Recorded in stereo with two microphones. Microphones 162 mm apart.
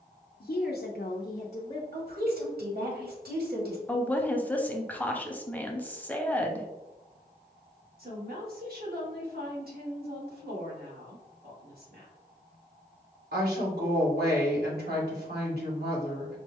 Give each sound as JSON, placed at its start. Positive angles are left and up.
{"t": 0.4, "sound": "a woman speaking", "side_deg": 70, "distance_m": 0.6}
{"t": 1.9, "sound": "a woman speaking", "side_deg": -80, "distance_m": 1.6}
{"t": 3.9, "sound": "a woman speaking", "side_deg": 10, "distance_m": 0.7}
{"t": 8.0, "sound": "a woman speaking", "side_deg": -70, "distance_m": 1.5}
{"t": 13.3, "sound": "a woman speaking", "side_deg": -85, "distance_m": 1.6}